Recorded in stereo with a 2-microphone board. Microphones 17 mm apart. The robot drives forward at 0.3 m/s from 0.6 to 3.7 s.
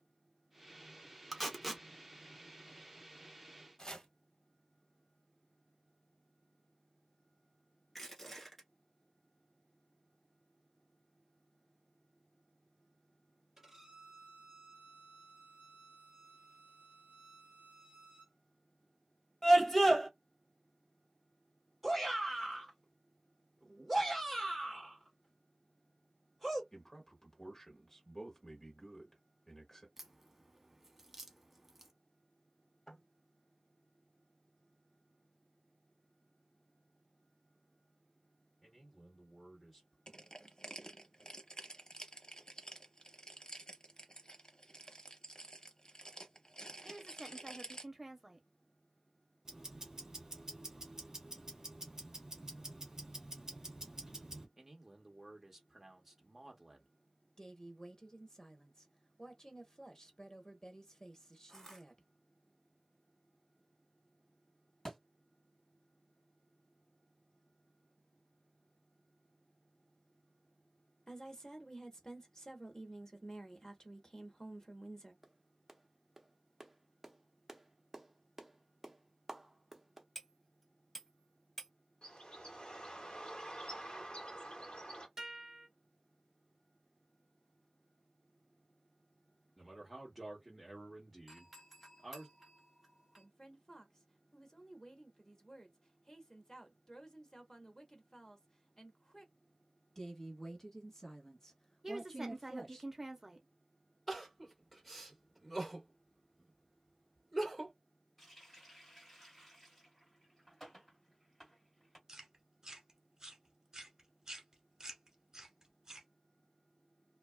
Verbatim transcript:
Artı. In proper proportions, both may be good in excess. In England, the word is here's a sentence I hope you can translate. In England, the word is pronounced maudlin. Davy waited in silence, watching a flush spread over Betty's face as she read. As I said, we had spent several evenings with Mary after we came home from Windsor. No matter how dark in error indeed, our... And friend Fox, who was only waiting for these words, hastens out, throws himself on the wicket fowls, and quick... Davy waited in silence. Here's a sentence I hope you can translate. No. No.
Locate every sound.
1.3 s tape being pulled: centre (ahead or behind), 0.7 m
3.8 s chopping: 40° left (ahead or behind), 0.6 m
8.0 s crushing: 15° left (ahead or behind), 1.5 m
13.6 s a violin: 25° right (ahead or behind), 1.9 m
19.4 s a scream: 25° left (ahead or behind), 1.0 m
21.8 s a shout: 10° right (ahead or behind), 1.8 m
26.7 s a man speaking: 20° left (ahead or behind), 1.0 m
30.0 s a crack: 15° right (ahead or behind), 0.6 m
32.9 s knocking: 40° left (ahead or behind), 1.5 m
38.6 s a man speaking: centre (ahead or behind), 1.9 m
40.1 s crushing: 45° left (ahead or behind), 0.6 m
46.9 s a woman speaking: 15° right (ahead or behind), 0.7 m
49.5 s ticking: 35° right (ahead or behind), 1.5 m
54.6 s a man speaking: 10° right (ahead or behind), 0.7 m
57.4 s a woman speaking: 35° left (ahead or behind), 0.8 m
61.5 s crushing: 20° left (ahead or behind), 2.0 m
64.8 s a thud: 25° left (ahead or behind), 2 m
71.1 s a woman speaking: 35° left (ahead or behind), 0.9 m
75.2 s a clap: 15° right (ahead or behind), 0.7 m
80.2 s hammering: 10° left (ahead or behind), 1.8 m
82.0 s a bird: 65° left (ahead or behind), 0.9 m
85.2 s a guitar: 30° right (ahead or behind), 1.2 m
89.6 s a man speaking: centre (ahead or behind), 1.3 m
91.3 s a doorbell: centre (ahead or behind), 1.3 m
93.2 s a woman speaking: 35° left (ahead or behind), 0.9 m
100.0 s a woman speaking: 25° left (ahead or behind), 1.0 m
101.8 s a woman speaking: 20° right (ahead or behind), 0.7 m
104.1 s crying: 10° left (ahead or behind), 2 m
108.2 s a running tap: 5° left (ahead or behind), 1.8 m
112.1 s chewing: 35° right (ahead or behind), 0.9 m